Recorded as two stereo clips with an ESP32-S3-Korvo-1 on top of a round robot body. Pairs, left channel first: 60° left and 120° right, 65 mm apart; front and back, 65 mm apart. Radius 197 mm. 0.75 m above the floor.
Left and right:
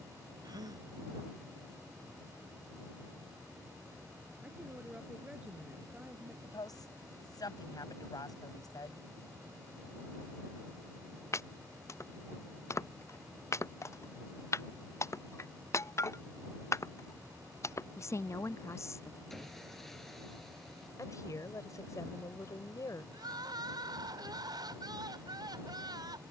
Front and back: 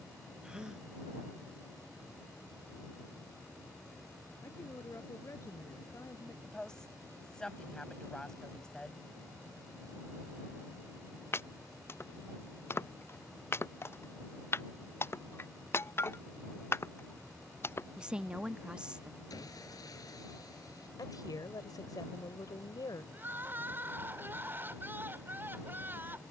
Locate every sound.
0.4 s a gasp: 105° right
4.4 s a woman speaking: 50° right
6.4 s a woman speaking: 80° left
11.3 s chopping: 35° left
18.0 s a woman speaking: 105° left
19.3 s sawing: 25° right
21.0 s a woman speaking: 25° left
23.1 s crying: 120° right